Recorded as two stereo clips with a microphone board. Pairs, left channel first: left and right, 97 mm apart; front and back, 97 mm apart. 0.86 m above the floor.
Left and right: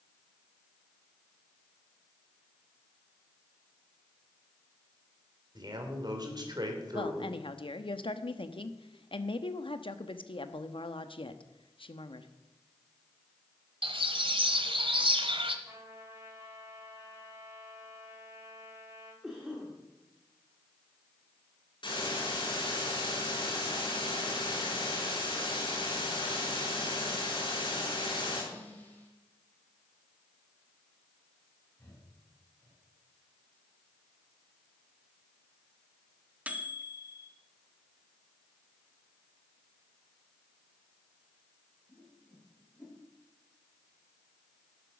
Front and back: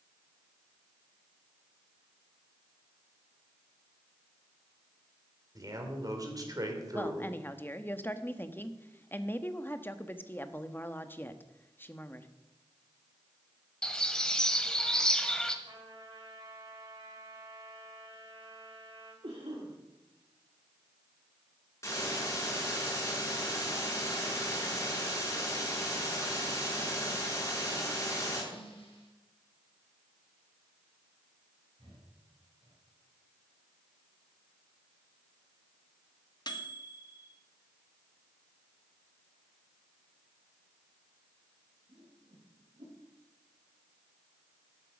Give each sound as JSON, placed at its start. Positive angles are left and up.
{"t": 5.5, "sound": "a man speaking", "azimuth_deg": -130, "distance_m": 3.0}
{"t": 6.9, "sound": "a woman speaking", "azimuth_deg": 65, "distance_m": 1.0}
{"t": 13.8, "sound": "a bird", "azimuth_deg": -85, "distance_m": 1.2}
{"t": 15.7, "sound": "a trumpet", "azimuth_deg": -150, "distance_m": 6.0}
{"t": 19.2, "sound": "a cough", "azimuth_deg": 180, "distance_m": 2.5}
{"t": 21.8, "sound": "a hiss", "azimuth_deg": 60, "distance_m": 5.0}
{"t": 28.5, "sound": "a snare drum", "azimuth_deg": 20, "distance_m": 4.5}
{"t": 31.8, "sound": "breathing", "azimuth_deg": 155, "distance_m": 8.0}
{"t": 36.5, "sound": "a microwave", "azimuth_deg": -20, "distance_m": 1.0}
{"t": 41.9, "sound": "a whoosh", "azimuth_deg": 170, "distance_m": 7.5}